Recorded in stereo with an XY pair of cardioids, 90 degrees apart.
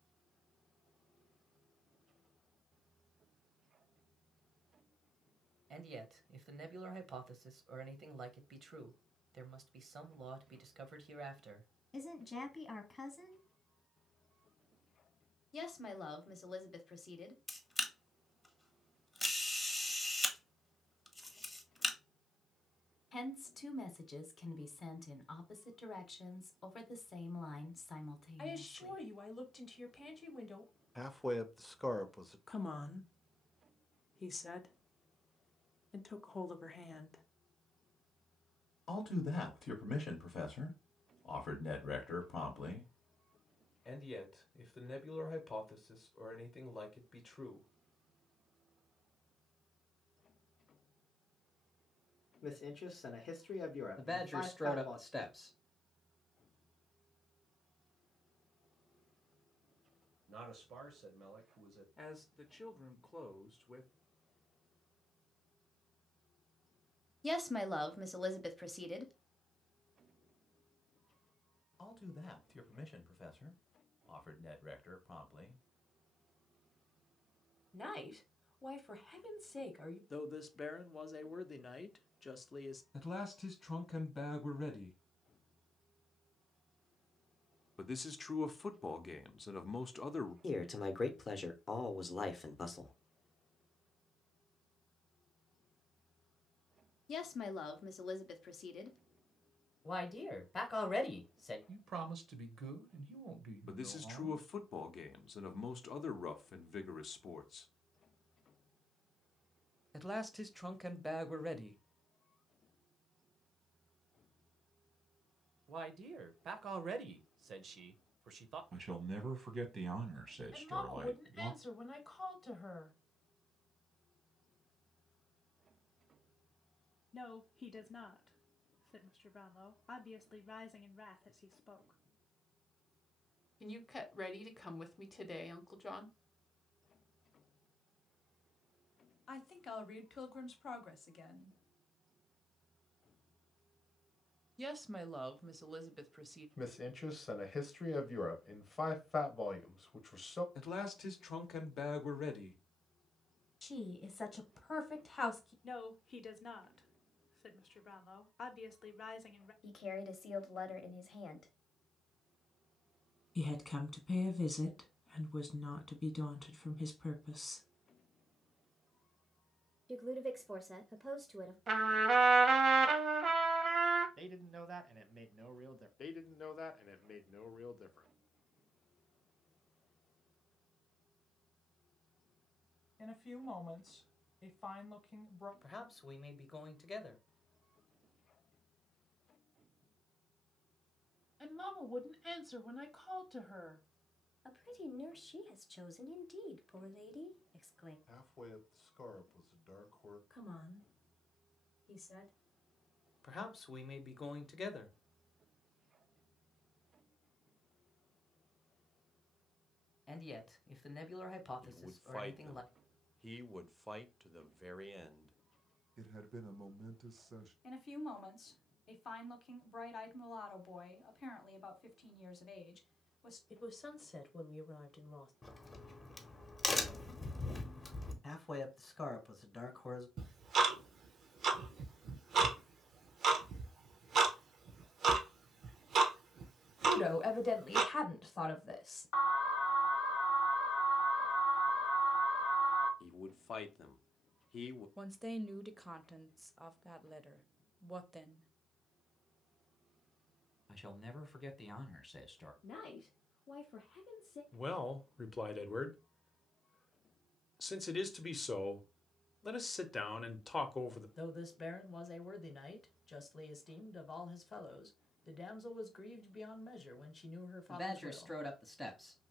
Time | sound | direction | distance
5.7 | a man speaking | 65° right | 0.7 m
11.9 | a woman speaking | 30° left | 1.1 m
15.5 | a woman speaking | 50° left | 0.8 m
17.5 | a camera shutter | 10° left | 0.7 m
23.1 | a woman speaking | 45° left | 0.9 m
28.4 | a woman speaking | 35° left | 1.0 m
30.9 | a man speaking | 5° left | 0.5 m
32.5 | a woman speaking | 30° left | 0.6 m
38.9 | a man speaking | 65° left | 0.8 m
43.9 | a man speaking | 30° left | 0.8 m
52.4 | a man speaking | 60° left | 0.6 m
54.0 | a man speaking | 20° left | 0.7 m
60.3 | a man speaking | 70° right | 0.7 m
62.0 | a man speaking | 25° left | 0.6 m
67.2 | a woman speaking | 5° left | 0.7 m
71.8 | a man speaking | 30° left | 0.8 m
77.7 | a woman speaking | 20° left | 0.8 m
80.1 | a man speaking | 35° left | 0.5 m
82.9 | a man speaking | 25° left | 1.0 m
87.8 | a man speaking | 30° left | 0.5 m
90.4 | a man speaking | 35° left | 0.7 m
97.1 | a woman speaking | 65° left | 0.6 m
99.8 | a man speaking | 30° left | 0.8 m
101.7 | a man speaking | 70° right | 0.7 m
103.7 | a man speaking | 60° left | 0.6 m
109.9 | a man speaking | 5° right | 0.6 m
115.7 | a man speaking | 65° right | 0.6 m
118.7 | a man speaking | 55° right | 0.7 m
120.5 | a woman speaking | 35° left | 0.9 m
127.1 | a woman speaking | 35° left | 0.5 m
133.6 | a woman speaking | 25° left | 0.8 m
139.3 | a woman speaking | 60° left | 0.8 m
144.6 | a woman speaking | 20° right | 0.6 m
146.6 | a man speaking | 35° left | 0.9 m
150.6 | a man speaking | 65° left | 0.7 m
153.6 | a woman speaking | 35° left | 1.0 m
155.6 | a woman speaking | 50° left | 0.7 m
159.6 | a woman speaking | 60° left | 0.8 m
163.3 | a woman speaking | 25° left | 1.1 m
169.9 | a woman speaking | 15° right | 0.5 m
171.7 | a trumpet | 50° right | 0.6 m
174.2 | a man speaking | 45° right | 0.7 m
176.0 | a man speaking | 50° left | 0.6 m
183.0 | a woman speaking | 30° left | 0.9 m
185.6 | a man speaking | 30° left | 0.8 m
191.4 | a woman speaking | straight ahead | 0.7 m
194.4 | a woman speaking | 20° left | 0.8 m
198.1 | a man speaking | 40° left | 0.9 m
200.3 | a woman speaking | 45° left | 0.8 m
203.2 | a man speaking | 50° left | 0.8 m
210.1 | a man speaking | 25° left | 0.9 m
211.6 | a man speaking | 5° right | 0.5 m
216.0 | a man speaking | 50° right | 0.7 m
217.6 | a woman speaking | 55° left | 0.9 m
223.5 | a woman speaking | 30° left | 0.9 m
225.4 | a crack | 25° left | 0.8 m
228.2 | a man speaking | 25° left | 0.9 m
230.2 | ticking | 65° right | 0.5 m
236.8 | a woman speaking | 40° left | 1.0 m
239.1 | an alarm | 65° left | 0.8 m
243.0 | a man speaking | 60° left | 0.6 m
245.0 | a woman speaking | 10° right | 0.6 m
250.7 | a man speaking | 20° left | 0.9 m
252.6 | a woman speaking | 70° left | 0.6 m
254.5 | a man speaking | 30° left | 0.7 m
261.2 | a man speaking | 40° left | 0.9 m
267.7 | a man speaking | straight ahead | 0.7 m